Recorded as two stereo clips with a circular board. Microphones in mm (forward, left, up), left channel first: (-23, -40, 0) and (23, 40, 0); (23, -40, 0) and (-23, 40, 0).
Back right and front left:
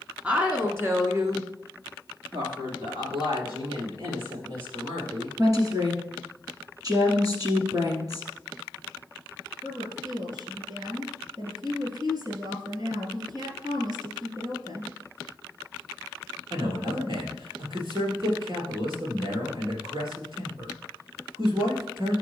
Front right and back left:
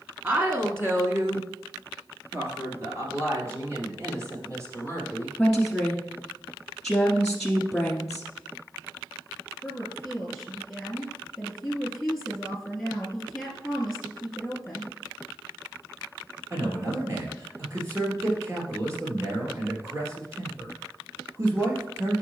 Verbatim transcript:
I'll tell you, offered the obliging and innocent Mister Murphy. twenty-three. Jones G. Brains. Herbert feels, then, that if you refuse his offer now, he can't promise to keep it open. I know another man, a conservative capitalist of narrow and aggressive temper, whose wife turned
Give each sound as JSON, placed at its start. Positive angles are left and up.
{"t": 0.2, "sound": "a woman speaking", "azimuth_deg": 110, "distance_m": 1.1}
{"t": 5.4, "sound": "a woman speaking", "azimuth_deg": 30, "distance_m": 1.9}
{"t": 9.6, "sound": "a woman speaking", "azimuth_deg": 35, "distance_m": 2.5}
{"t": 16.5, "sound": "a man speaking", "azimuth_deg": 65, "distance_m": 2.5}